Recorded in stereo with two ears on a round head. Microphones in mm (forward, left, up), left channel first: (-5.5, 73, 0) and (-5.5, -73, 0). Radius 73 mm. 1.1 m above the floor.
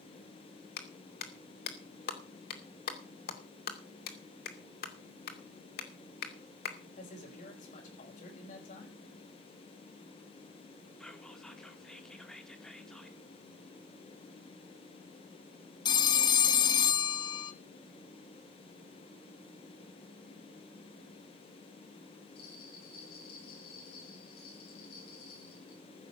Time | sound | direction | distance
0.8 | a clap | 60° left (ahead or behind) | 2.5 m
7.0 | a man speaking | 50° left (ahead or behind) | 6 m
11.0 | whispering | 5° left (ahead or behind) | 2 m
15.8 | a phone ringing | 25° left (ahead or behind) | 1.1 m
22.4 | a bell | 65° left (ahead or behind) | 6 m